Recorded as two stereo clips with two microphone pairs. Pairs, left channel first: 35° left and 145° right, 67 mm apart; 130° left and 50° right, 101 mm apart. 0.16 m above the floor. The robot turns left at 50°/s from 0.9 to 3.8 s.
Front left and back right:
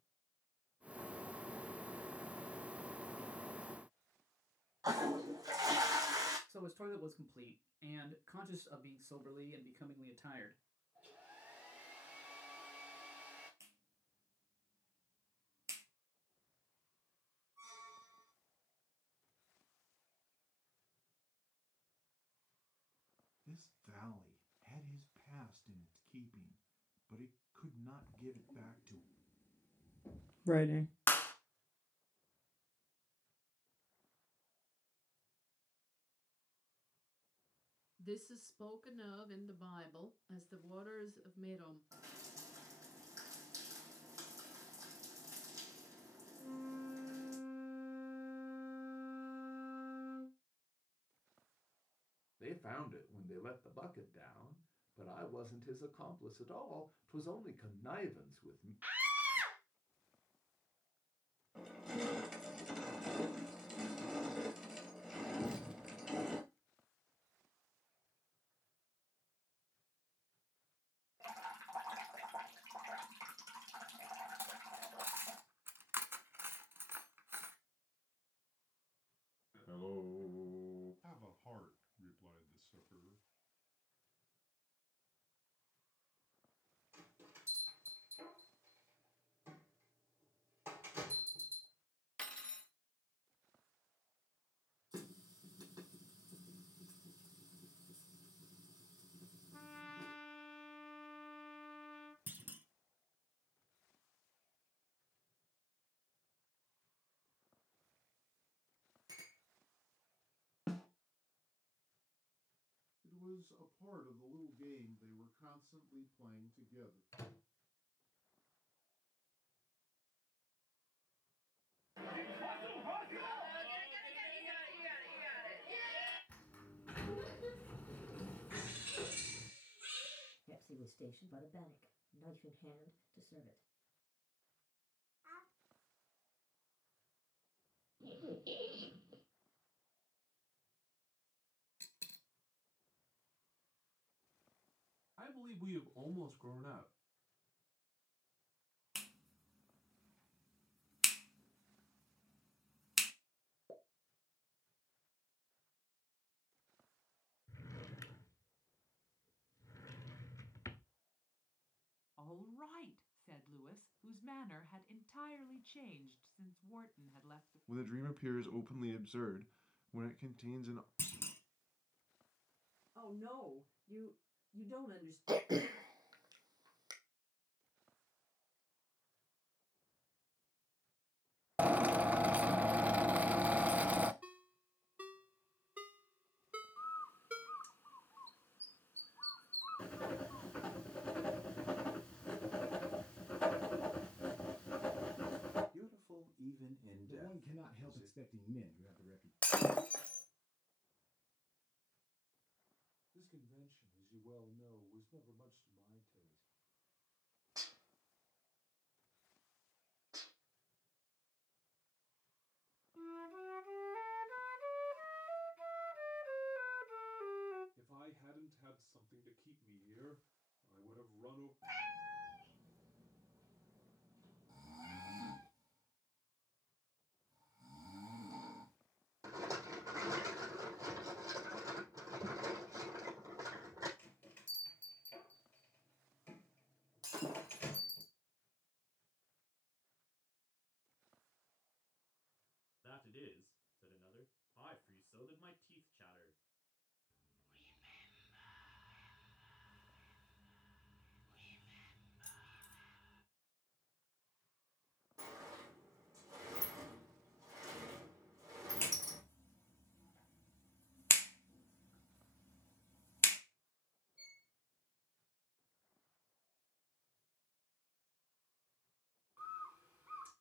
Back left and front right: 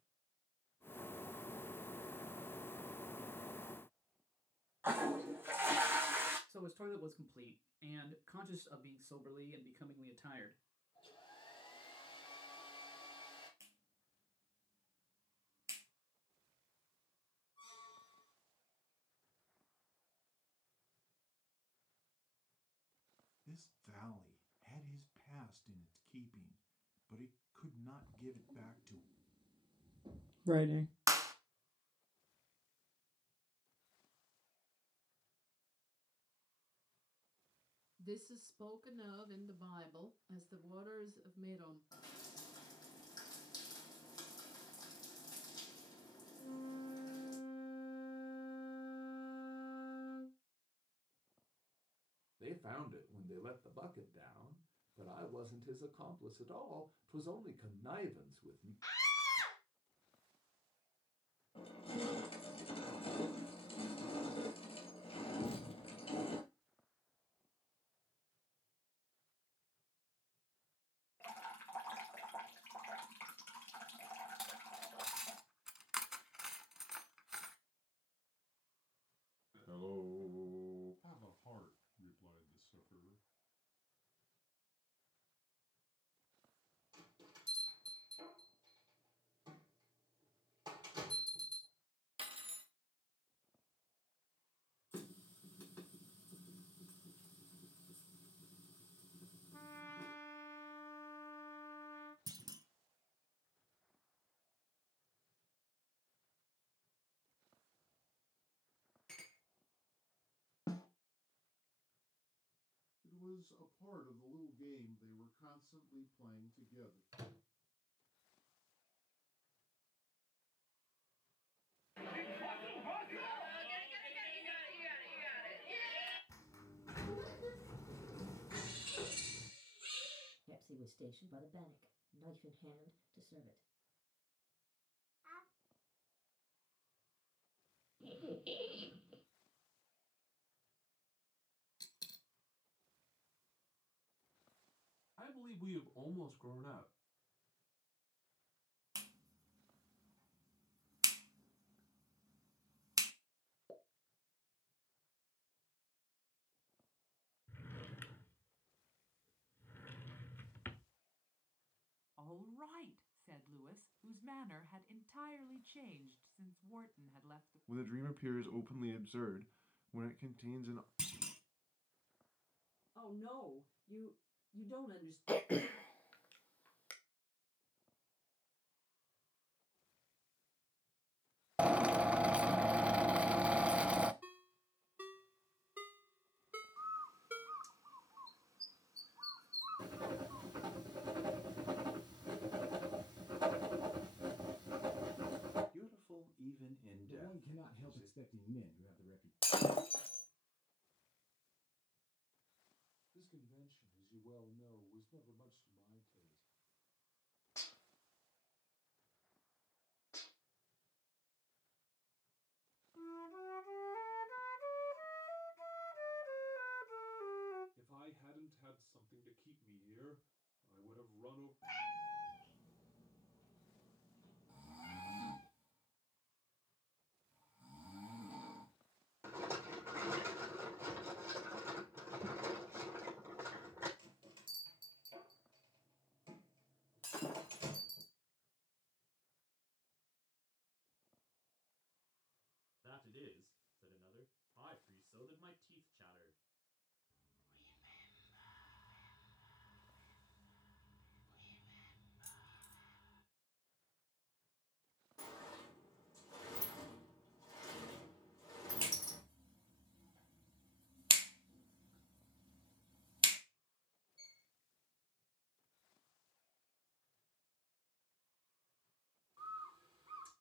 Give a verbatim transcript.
So his toilet was complete, and conscious of being soberly and becomingly attired. This valley had his past in its keeping, but it could not give it back to him. Writing. This is spoken of in the Bible as the waters of Merom. They found it when they let the bucket down, but I wasn't his accomplice at all. 'Twas only connivance with me. Hello. Have a heart, replied the sufferer. It was a part of the little game they were constantly playing together. Pepsi was stationed by the bannock, knife in hand, to serve it. I believe we have almost grown up. All right, said Lewis, whose manner had entirely changed since Wharton had left the... When the dream appears openly absurd, when it contains an... Oh no, you... You don't understand. Beautiful even in death. One cannot help expecting men who have the reputation. This convention, as you well know, was never much to my taste. If I hadn't had something to keep me here, I would have run over... That it is, said another. I freeze so that my teeth chatter. Remember,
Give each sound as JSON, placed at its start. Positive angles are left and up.
{"t": 4.8, "sound": "a toilet flushing", "azimuth_deg": -115, "distance_m": 1.6}
{"t": 6.5, "sound": "a man speaking", "azimuth_deg": -105, "distance_m": 2.0}
{"t": 10.9, "sound": "a hair dryer", "azimuth_deg": 155, "distance_m": 4.0}
{"t": 13.6, "sound": "a clap", "azimuth_deg": -105, "distance_m": 2.5}
{"t": 17.6, "sound": "a squeak", "azimuth_deg": 165, "distance_m": 2.0}
{"t": 23.5, "sound": "a man speaking", "azimuth_deg": -135, "distance_m": 1.4}
{"t": 28.0, "sound": "writing", "azimuth_deg": -20, "distance_m": 1.1}
{"t": 31.1, "sound": "a clap", "azimuth_deg": -15, "distance_m": 1.1}
{"t": 38.0, "sound": "a woman speaking", "azimuth_deg": -65, "distance_m": 2.0}
{"t": 41.9, "sound": "dripping", "azimuth_deg": 180, "distance_m": 5.0}
{"t": 46.4, "sound": "a flute", "azimuth_deg": 160, "distance_m": 3.5}
{"t": 52.4, "sound": "a man speaking", "azimuth_deg": -35, "distance_m": 2.5}
{"t": 58.8, "sound": "a scream", "azimuth_deg": 165, "distance_m": 1.9}
{"t": 61.5, "sound": "crushing", "azimuth_deg": 135, "distance_m": 2.5}
{"t": 65.4, "sound": "an explosion", "azimuth_deg": 140, "distance_m": 0.9}
{"t": 71.2, "sound": "dripping", "azimuth_deg": -160, "distance_m": 4.0}
{"t": 74.4, "sound": "cutlery clinking", "azimuth_deg": -130, "distance_m": 0.9}
{"t": 79.5, "sound": "singing", "azimuth_deg": -15, "distance_m": 2.5}
{"t": 81.0, "sound": "a man speaking", "azimuth_deg": 130, "distance_m": 2.5}
{"t": 86.9, "sound": "a bell", "azimuth_deg": -95, "distance_m": 4.0}
{"t": 92.2, "sound": "cutlery clinking", "azimuth_deg": -40, "distance_m": 1.9}
{"t": 94.9, "sound": "a running tap", "azimuth_deg": -160, "distance_m": 4.0}
{"t": 99.5, "sound": "a trumpet", "azimuth_deg": 105, "distance_m": 0.9}
{"t": 102.3, "sound": "a clunk", "azimuth_deg": -85, "distance_m": 0.8}
{"t": 109.1, "sound": "a clink", "azimuth_deg": -145, "distance_m": 2.0}
{"t": 110.7, "sound": "a snare drum", "azimuth_deg": 125, "distance_m": 1.1}
{"t": 113.0, "sound": "a man speaking", "azimuth_deg": 170, "distance_m": 2.0}
{"t": 117.1, "sound": "a microwave", "azimuth_deg": -5, "distance_m": 2.0}
{"t": 122.0, "sound": "a shout", "azimuth_deg": -155, "distance_m": 4.0}
{"t": 126.3, "sound": "a sliding door", "azimuth_deg": 90, "distance_m": 1.1}
{"t": 128.5, "sound": "a bird", "azimuth_deg": -85, "distance_m": 3.5}
{"t": 130.5, "sound": "a woman speaking", "azimuth_deg": -15, "distance_m": 3.0}
{"t": 135.2, "sound": "a child speaking", "azimuth_deg": -115, "distance_m": 1.4}
{"t": 138.0, "sound": "a squeak", "azimuth_deg": -130, "distance_m": 1.5}
{"t": 141.8, "sound": "a dropped coin", "azimuth_deg": 85, "distance_m": 0.9}
{"t": 145.2, "sound": "a man speaking", "azimuth_deg": -170, "distance_m": 5.5}
{"t": 148.9, "sound": "a clap", "azimuth_deg": -60, "distance_m": 1.0}
{"t": 153.7, "sound": "a pop", "azimuth_deg": -150, "distance_m": 1.7}
{"t": 157.5, "sound": "a drawer", "azimuth_deg": 60, "distance_m": 0.8}
{"t": 162.2, "sound": "a woman speaking", "azimuth_deg": -10, "distance_m": 1.2}
{"t": 167.7, "sound": "a man speaking", "azimuth_deg": -90, "distance_m": 1.1}
{"t": 171.0, "sound": "a clunk", "azimuth_deg": 20, "distance_m": 1.0}
{"t": 172.9, "sound": "a woman speaking", "azimuth_deg": 175, "distance_m": 4.0}
{"t": 175.3, "sound": "throat clearing", "azimuth_deg": -155, "distance_m": 1.2}
{"t": 181.6, "sound": "a drill", "azimuth_deg": -105, "distance_m": 0.6}
{"t": 184.2, "sound": "a ringtone", "azimuth_deg": -100, "distance_m": 0.6}
{"t": 186.8, "sound": "a bird", "azimuth_deg": -10, "distance_m": 0.9}
{"t": 189.8, "sound": "writing", "azimuth_deg": -35, "distance_m": 1.9}
{"t": 195.7, "sound": "a man speaking", "azimuth_deg": -125, "distance_m": 3.5}
{"t": 197.1, "sound": "a man speaking", "azimuth_deg": 130, "distance_m": 3.0}
{"t": 199.4, "sound": "breaking glass", "azimuth_deg": 110, "distance_m": 1.2}
{"t": 203.1, "sound": "a man speaking", "azimuth_deg": 175, "distance_m": 5.0}
{"t": 207.6, "sound": "dishes clattering", "azimuth_deg": -170, "distance_m": 5.5}
{"t": 213.0, "sound": "a flute", "azimuth_deg": 170, "distance_m": 0.7}
{"t": 217.8, "sound": "a man speaking", "azimuth_deg": -115, "distance_m": 3.5}
{"t": 221.6, "sound": "a cat meowing", "azimuth_deg": -175, "distance_m": 2.5}
{"t": 224.5, "sound": "snoring", "azimuth_deg": -125, "distance_m": 2.5}
{"t": 229.2, "sound": "a rattle", "azimuth_deg": -115, "distance_m": 4.0}
{"t": 234.0, "sound": "a bell", "azimuth_deg": -30, "distance_m": 3.5}
{"t": 237.0, "sound": "breaking glass", "azimuth_deg": -160, "distance_m": 3.5}
{"t": 242.8, "sound": "a man speaking", "azimuth_deg": -10, "distance_m": 2.0}
{"t": 247.1, "sound": "whispering", "azimuth_deg": 130, "distance_m": 1.8}
{"t": 252.2, "sound": "keys jangling", "azimuth_deg": -35, "distance_m": 3.0}
{"t": 255.2, "sound": "a sliding door", "azimuth_deg": -175, "distance_m": 5.5}
{"t": 258.8, "sound": "a clap", "azimuth_deg": -20, "distance_m": 3.0}
{"t": 264.2, "sound": "a violin", "azimuth_deg": -75, "distance_m": 2.0}
{"t": 269.4, "sound": "a bird", "azimuth_deg": -80, "distance_m": 4.5}